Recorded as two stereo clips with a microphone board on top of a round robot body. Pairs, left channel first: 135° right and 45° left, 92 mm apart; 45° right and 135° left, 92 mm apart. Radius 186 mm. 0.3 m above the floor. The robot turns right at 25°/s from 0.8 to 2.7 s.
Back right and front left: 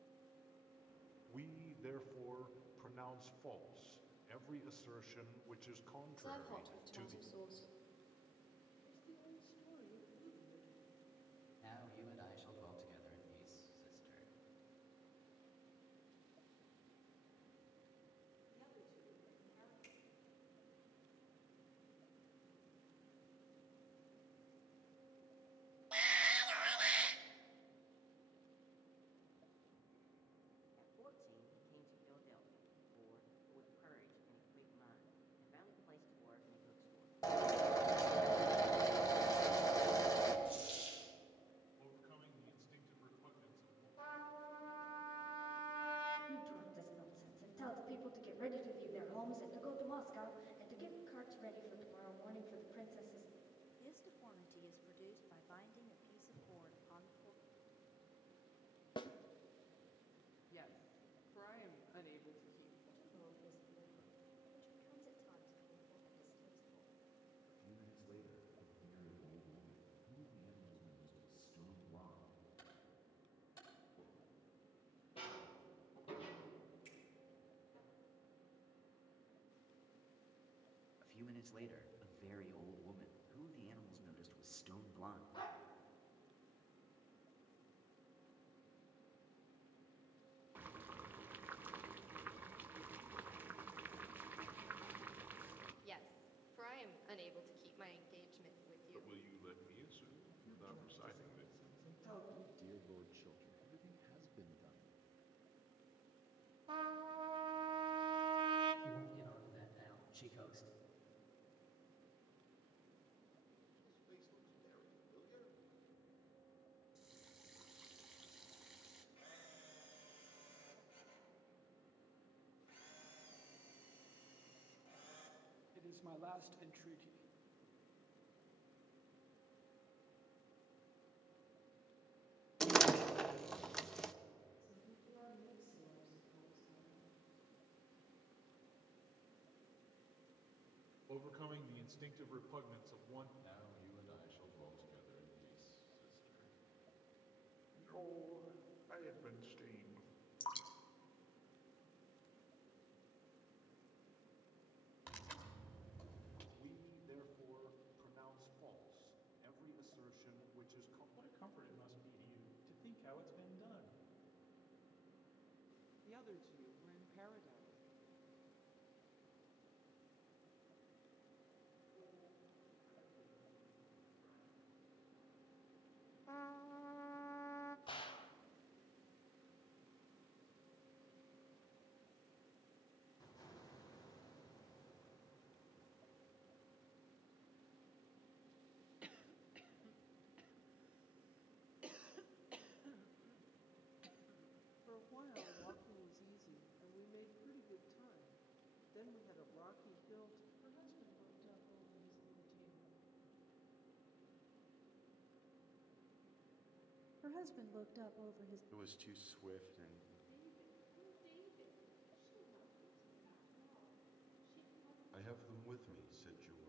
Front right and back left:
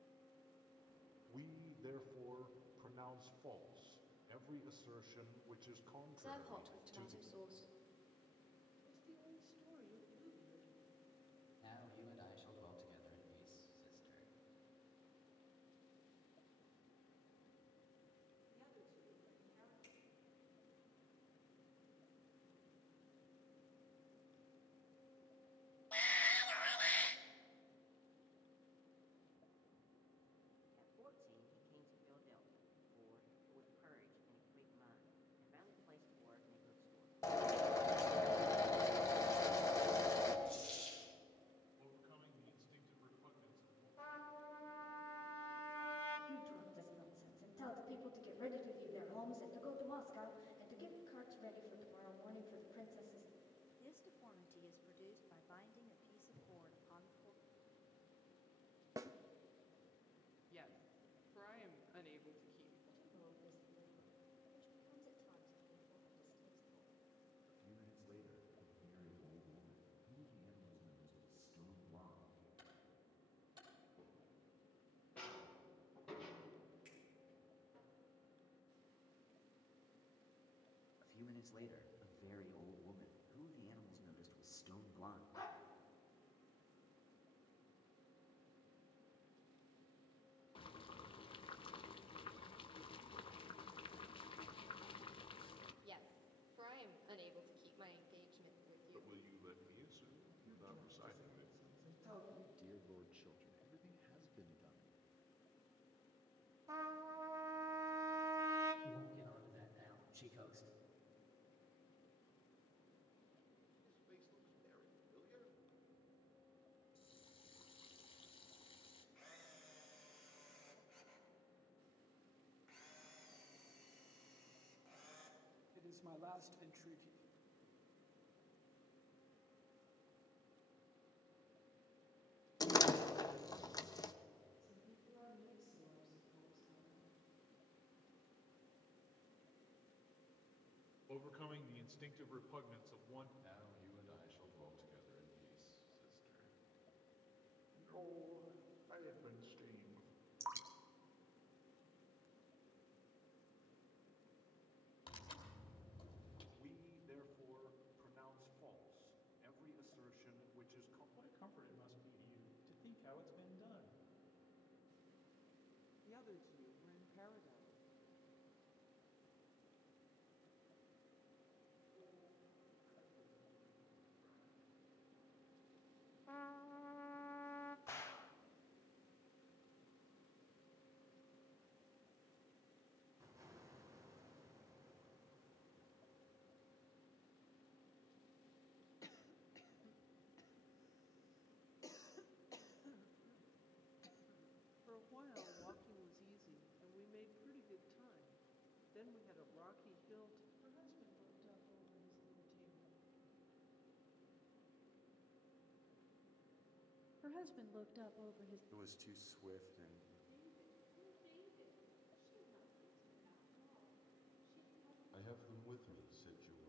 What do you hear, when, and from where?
1.3 s a man speaking: 105° left, 1.5 m; by 7.2 s 140° left, 1.5 m
6.2 s a woman speaking: 150° right, 2 m
8.8 s a woman speaking: 140° right, 2.5 m
11.6 s a man speaking: 80° right, 3 m
18.5 s a woman speaking: 165° right, 5.5 m
19.8 s a finger snap: 85° right, 4.5 m
25.9 s a shout: 5° right, 1.3 m
30.8 s a man speaking: 175° right, 1.9 m
37.2 s a drill: 95° right, 1.9 m
40.5 s a dropped coin: 125° right, 5 m
41.8 s a man speaking: 165° left, 3.5 m
44.0 s a trumpet: 110° right, 3 m
46.3 s a woman speaking: 90° right, 4 m
53.8 s a woman speaking: 90° right, 1.2 m
56.3 s a whoosh: 175° left, 8 m
59.0 s a snare drum: 170° right, 0.6 m
60.5 s a woman speaking: 115° right, 1.3 m
62.9 s a woman speaking: 70° right, 2.5 m
67.5 s a man speaking: 165° right, 3 m
72.6 s a clunk: 175° left, 6.5 m
74.0 s footsteps: 105° right, 3.5 m; by 77.8 s 140° right, 5 m
76.8 s a finger snap: 145° right, 5 m
81.0 s a man speaking: 50° right, 1.5 m
85.3 s a dog barking: 100° right, 1.6 m
90.5 s boiling: 25° right, 0.6 m
95.8 s a woman speaking: 135° left, 1.5 m
98.9 s a man speaking: 160° left, 1.8 m
100.5 s a woman speaking: 170° right, 4 m
102.3 s a man speaking: 65° left, 0.9 m
106.7 s a trumpet: 80° left, 0.6 m
108.8 s a man speaking: 170° right, 2.5 m
113.8 s a man speaking: 115° right, 2 m
117.0 s a running tap: 45° right, 1.8 m
119.2 s a camera shutter: 130° right, 3 m
125.8 s a man speaking: 100° left, 1.4 m
132.6 s a door slam: 55° right, 1.0 m
134.6 s a woman speaking: 130° right, 5.5 m
141.1 s a man speaking: 35° left, 1.6 m
143.4 s a man speaking: 145° right, 3 m
147.7 s a man speaking: 145° left, 2 m
150.4 s dripping: 165° right, 0.6 m
155.1 s tearing paper: 65° right, 2.5 m
156.6 s a man speaking: 70° left, 1.7 m
161.2 s a man speaking: 90° right, 2.5 m
166.1 s a woman speaking: 30° right, 1.0 m
171.7 s a man speaking: 170° right, 7 m
176.3 s a trumpet: 100° right, 0.6 m
177.9 s a gunshot: 105° right, 0.6 m
183.2 s an explosion: 175° right, 1.5 m
189.0 s a cough: 25° right, 1.0 m
194.9 s a woman speaking: 120° right, 1.0 m
200.6 s a woman speaking: 150° right, 3 m
207.2 s a woman speaking: 70° left, 1.1 m
208.7 s a man speaking: 110° left, 0.9 m
210.3 s a woman speaking: 165° right, 7.5 m
215.1 s a man speaking: 40° right, 1.8 m